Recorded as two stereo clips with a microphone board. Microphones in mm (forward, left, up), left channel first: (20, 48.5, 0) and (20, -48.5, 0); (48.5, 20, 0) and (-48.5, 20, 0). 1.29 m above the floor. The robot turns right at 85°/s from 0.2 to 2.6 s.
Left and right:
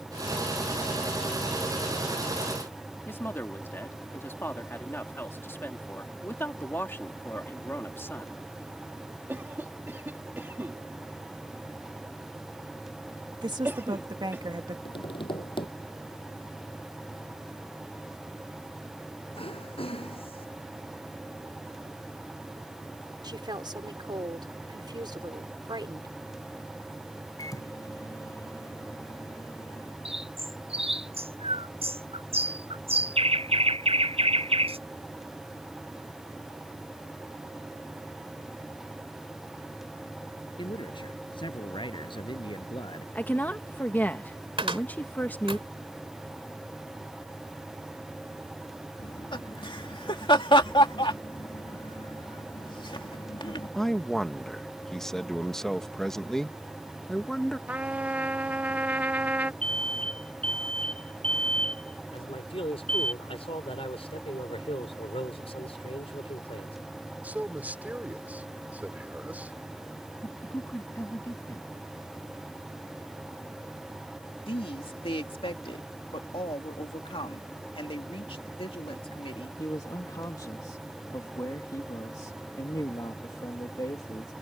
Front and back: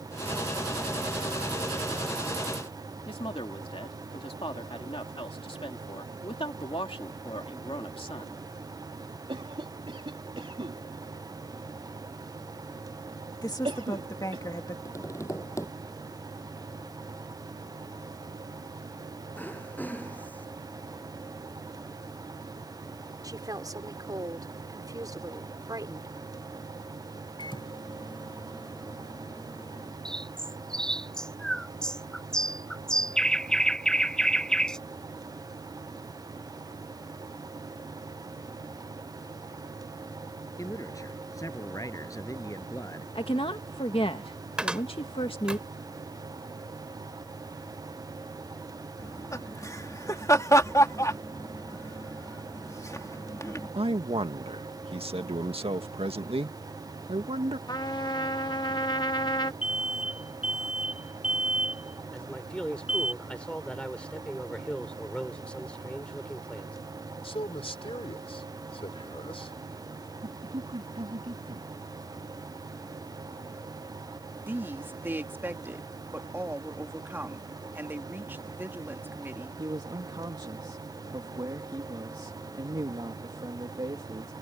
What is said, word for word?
His mother was dead, and his father had enough else to spend for, without the washing for a grown-up son. This was the book the banker had been... She felt suddenly cold, confused a little, frightened. In literature, several writers of Indian blood. I cannot forget that when she first knew... I wonder, he said to himself presently, I wonder... As my feelings cooled, I saw that I was stepping over hills or rows of some strange-looking plant. So mysterious, said Harris. Who could ever do that? These they expected, but all were overcome, and they reached the Vigilance Committee. He was unconscious of where he was, and knew not the friendly faces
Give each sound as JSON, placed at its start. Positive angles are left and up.
{"t": 3.1, "sound": "a woman speaking", "azimuth_deg": 25}
{"t": 9.3, "sound": "a cough", "azimuth_deg": -155}
{"t": 13.4, "sound": "a woman speaking", "azimuth_deg": -50}
{"t": 14.8, "sound": "tapping", "azimuth_deg": 60}
{"t": 19.4, "sound": "throat clearing", "azimuth_deg": 75}
{"t": 23.2, "sound": "a woman speaking", "azimuth_deg": -130}
{"t": 27.4, "sound": "a microwave", "azimuth_deg": 35}
{"t": 30.1, "sound": "a bird", "azimuth_deg": -85}
{"t": 40.6, "sound": "a man speaking", "azimuth_deg": 55}
{"t": 43.1, "sound": "a woman speaking", "azimuth_deg": 20}
{"t": 44.6, "sound": "a cupboard door", "azimuth_deg": -100}
{"t": 49.0, "sound": "laughter", "azimuth_deg": 55}
{"t": 53.8, "sound": "a man speaking", "azimuth_deg": 175}
{"t": 57.7, "sound": "a trumpet", "azimuth_deg": -20}
{"t": 59.6, "sound": "an alarm", "azimuth_deg": 10}
{"t": 62.1, "sound": "a man speaking", "azimuth_deg": 80}
{"t": 67.2, "sound": "a man speaking", "azimuth_deg": -15}
{"t": 70.2, "sound": "a man speaking", "azimuth_deg": 155}
{"t": 74.5, "sound": "a woman speaking", "azimuth_deg": 110}
{"t": 79.6, "sound": "a man speaking", "azimuth_deg": 140}